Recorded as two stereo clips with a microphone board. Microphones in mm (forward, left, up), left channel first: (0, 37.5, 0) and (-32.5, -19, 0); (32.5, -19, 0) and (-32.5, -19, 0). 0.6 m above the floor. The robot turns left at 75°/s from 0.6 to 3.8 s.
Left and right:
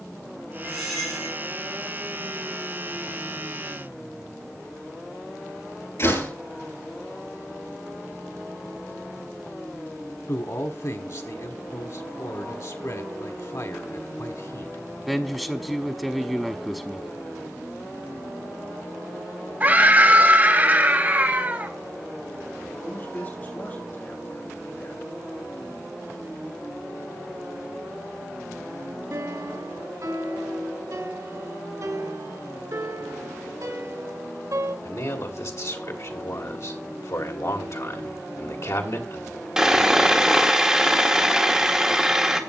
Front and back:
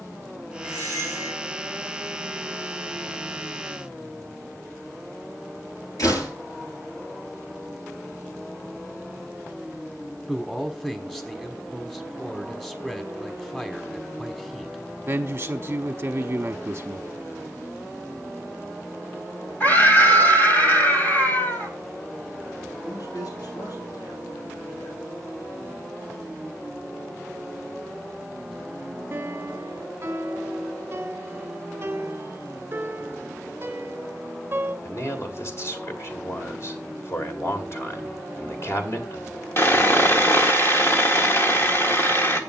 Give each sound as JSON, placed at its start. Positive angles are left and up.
{"t": 0.6, "sound": "a squeak", "azimuth_deg": 170, "distance_m": 7.5}
{"t": 6.0, "sound": "a door slam", "azimuth_deg": 20, "distance_m": 9.0}
{"t": 10.3, "sound": "a man speaking", "azimuth_deg": 80, "distance_m": 1.3}
{"t": 15.1, "sound": "a man speaking", "azimuth_deg": 150, "distance_m": 0.7}
{"t": 19.6, "sound": "a scream", "azimuth_deg": -60, "distance_m": 4.0}
{"t": 22.8, "sound": "a man speaking", "azimuth_deg": 0, "distance_m": 7.0}
{"t": 29.1, "sound": "a piano", "azimuth_deg": -130, "distance_m": 1.6}
{"t": 34.9, "sound": "a man speaking", "azimuth_deg": 35, "distance_m": 1.9}
{"t": 39.6, "sound": "sawing", "azimuth_deg": -40, "distance_m": 1.5}